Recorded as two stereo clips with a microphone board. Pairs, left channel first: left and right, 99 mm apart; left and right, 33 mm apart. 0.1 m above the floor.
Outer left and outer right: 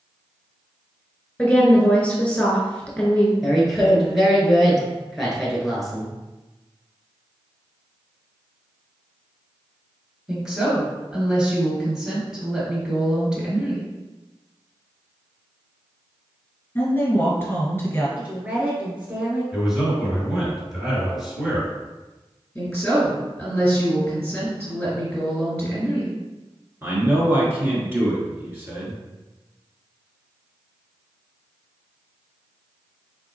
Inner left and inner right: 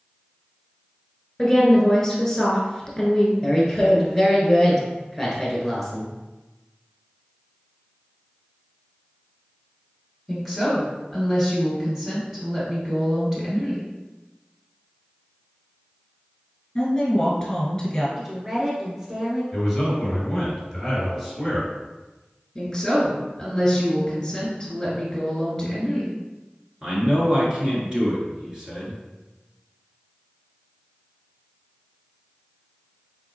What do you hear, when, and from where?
1.4 s a woman speaking: 15° left (ahead or behind), 1.1 m
3.4 s a woman speaking: centre (ahead or behind), 1.5 m
10.3 s a woman speaking: 10° right (ahead or behind), 1.6 m
16.8 s a woman speaking: 20° left (ahead or behind), 1.3 m
18.2 s a woman speaking: 15° right (ahead or behind), 1.3 m
19.5 s a man speaking: 5° right (ahead or behind), 1.8 m
22.6 s a woman speaking: 15° left (ahead or behind), 1.8 m
26.8 s a man speaking: 25° right (ahead or behind), 1.2 m